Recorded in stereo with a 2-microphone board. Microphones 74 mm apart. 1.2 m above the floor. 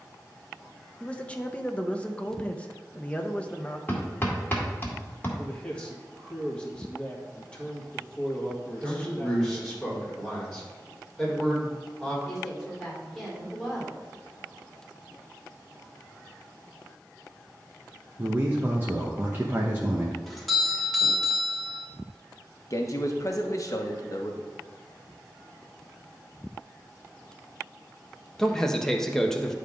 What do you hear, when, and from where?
1.0 s a man speaking: 15° left (ahead or behind), 0.9 m
3.9 s hammering: 25° left (ahead or behind), 2 m
5.4 s a man speaking: 15° left (ahead or behind), 1.9 m
8.8 s a man speaking: 5° left (ahead or behind), 4 m
12.2 s a woman speaking: 5° left (ahead or behind), 3.5 m
18.2 s a man speaking: 25° right (ahead or behind), 0.9 m
20.3 s a doorbell: centre (ahead or behind), 1.6 m
22.7 s a man speaking: 45° left (ahead or behind), 1.1 m
28.4 s a man speaking: 5° left (ahead or behind), 1.0 m